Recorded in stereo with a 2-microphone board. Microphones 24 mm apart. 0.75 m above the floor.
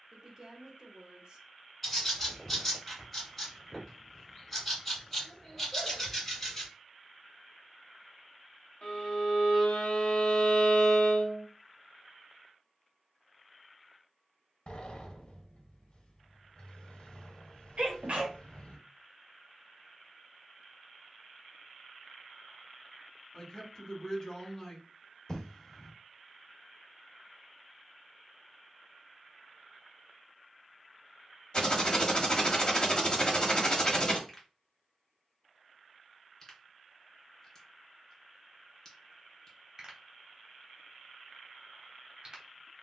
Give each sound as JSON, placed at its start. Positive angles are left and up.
{"t": 0.1, "sound": "a woman speaking", "side_deg": -35, "distance_m": 1.0}
{"t": 1.8, "sound": "a bird", "side_deg": 5, "distance_m": 1.9}
{"t": 8.8, "sound": "a violin", "side_deg": 55, "distance_m": 1.2}
{"t": 14.7, "sound": "a sliding door", "side_deg": 50, "distance_m": 1.2}
{"t": 17.8, "sound": "a sneeze", "side_deg": -60, "distance_m": 0.9}
{"t": 23.3, "sound": "a man speaking", "side_deg": 25, "distance_m": 1.1}
{"t": 25.3, "sound": "an explosion", "side_deg": 25, "distance_m": 0.8}
{"t": 31.5, "sound": "typing on a keyboard", "side_deg": 35, "distance_m": 1.0}
{"t": 34.3, "sound": "a pop", "side_deg": 20, "distance_m": 2.0}
{"t": 39.8, "sound": "a pop", "side_deg": -35, "distance_m": 1.0}